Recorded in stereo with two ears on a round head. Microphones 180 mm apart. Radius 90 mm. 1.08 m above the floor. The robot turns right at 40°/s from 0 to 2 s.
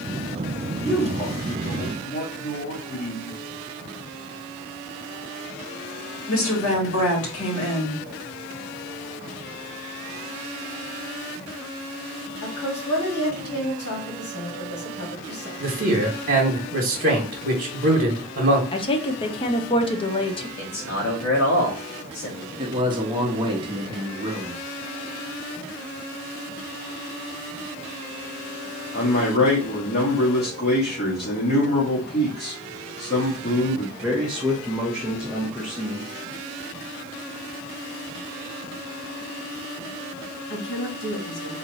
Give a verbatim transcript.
Huge part. Mister Van Brandt came in. Of course, one of the entertainment talk at the center was a public dissent. The fear and restraint which brooded among... I take it they can't afford to delay too... It's not over at all. Simply. It was a long way to the end room. On my right were numberless glaciers and innumerable peaks, some plumed with very swift motions unperceived. I cannot do it this way.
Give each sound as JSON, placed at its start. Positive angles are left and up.
{"t": 0.8, "sound": "a man speaking", "azimuth_deg": -15, "distance_m": 1.7}
{"t": 6.3, "sound": "a woman speaking", "side_deg": 70, "distance_m": 3.0}
{"t": 12.4, "sound": "a woman speaking", "side_deg": 80, "distance_m": 2.5}
{"t": 15.6, "sound": "a man speaking", "side_deg": -50, "distance_m": 1.3}
{"t": 18.7, "sound": "a woman speaking", "side_deg": 25, "distance_m": 0.7}
{"t": 20.6, "sound": "a man speaking", "side_deg": 75, "distance_m": 1.9}
{"t": 22.6, "sound": "a man speaking", "side_deg": -25, "distance_m": 1.0}
{"t": 28.9, "sound": "a man speaking", "side_deg": 35, "distance_m": 1.7}
{"t": 33.9, "sound": "a man speaking", "side_deg": -5, "distance_m": 1.0}
{"t": 40.5, "sound": "a woman speaking", "side_deg": 65, "distance_m": 1.8}